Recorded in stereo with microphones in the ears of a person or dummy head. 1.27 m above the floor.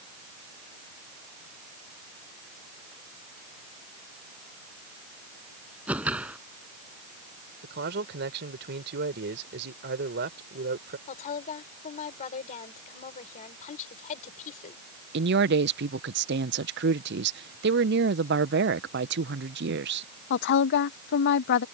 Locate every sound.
5.9 s a whoosh: centre (ahead or behind)
7.6 s a man speaking: 50° right (ahead or behind)
11.1 s a woman speaking: 55° left (ahead or behind)
15.1 s a man speaking: 60° right (ahead or behind)
20.3 s a woman speaking: 55° left (ahead or behind)